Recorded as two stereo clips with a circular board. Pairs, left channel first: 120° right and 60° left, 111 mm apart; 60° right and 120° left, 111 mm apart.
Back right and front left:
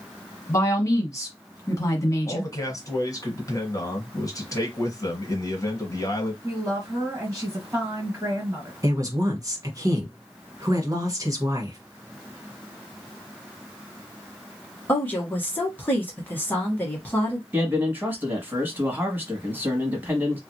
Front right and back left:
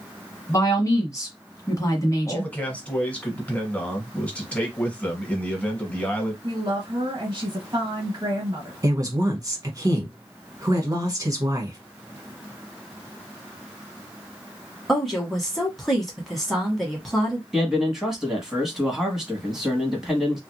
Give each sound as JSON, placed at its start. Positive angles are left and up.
{"t": 0.5, "sound": "a woman speaking", "azimuth_deg": -90, "distance_m": 1.4}
{"t": 2.2, "sound": "a man speaking", "azimuth_deg": -125, "distance_m": 1.4}
{"t": 6.4, "sound": "a woman speaking", "azimuth_deg": 125, "distance_m": 1.8}
{"t": 8.8, "sound": "a woman speaking", "azimuth_deg": 90, "distance_m": 1.2}
{"t": 14.9, "sound": "a woman speaking", "azimuth_deg": -145, "distance_m": 1.1}
{"t": 17.5, "sound": "a man speaking", "azimuth_deg": 40, "distance_m": 1.0}